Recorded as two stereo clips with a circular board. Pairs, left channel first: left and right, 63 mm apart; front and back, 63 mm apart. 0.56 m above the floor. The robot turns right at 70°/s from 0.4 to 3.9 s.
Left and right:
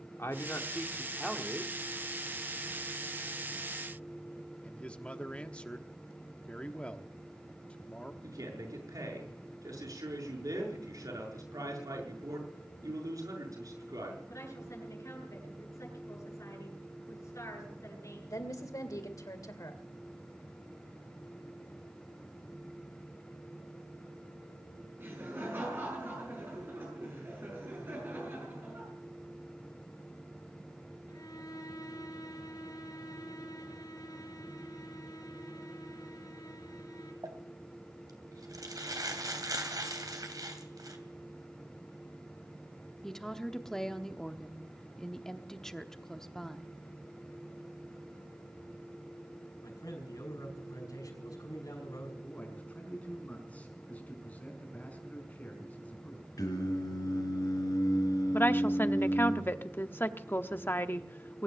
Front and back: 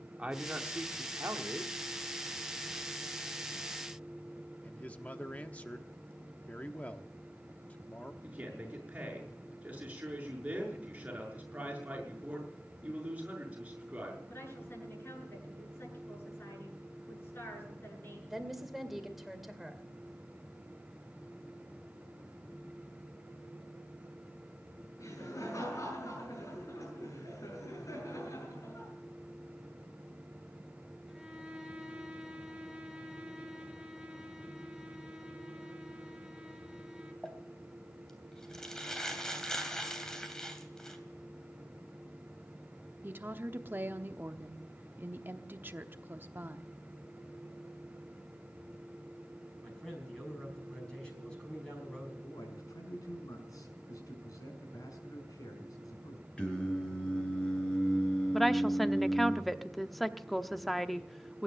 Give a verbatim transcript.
I do not seek to retaliate. His mother answered, "Very well. Tomorrow..." You can't make it pay. Just as sure as you live, if you shut out this prize fight report, you will lose hundreds of subscribers. But I shall send an account of it to the Psychical Society with stars instead of names. Then Missus Van Degen turned to her. He taught her to play on the organ in the empty church close by. My friend, the owner of the plantation, was coming down the road in like twenty-two months is to present Ambassador Cherries as a proof. But I shall send an account of it to the Psychical Society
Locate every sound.
0.2 s a man speaking: 120° left, 1.4 m; by 1.7 s 150° right, 1.4 m
4.6 s a man speaking: 40° left, 1.1 m
8.2 s a man speaking: 110° right, 6.5 m
14.3 s a woman speaking: 50° left, 7 m
18.3 s a woman speaking: 95° left, 2.5 m
25.0 s laughter: 40° right, 7 m
31.1 s a violin: 100° left, 5 m
37.2 s crumpling: 80° right, 2.5 m
43.0 s a woman speaking: 170° left, 0.9 m
49.6 s a man speaking: 80° left, 5.5 m
52.2 s a man speaking: 25° left, 5 m
56.4 s singing: 75° left, 4.5 m
58.3 s a woman speaking: 90° left, 0.8 m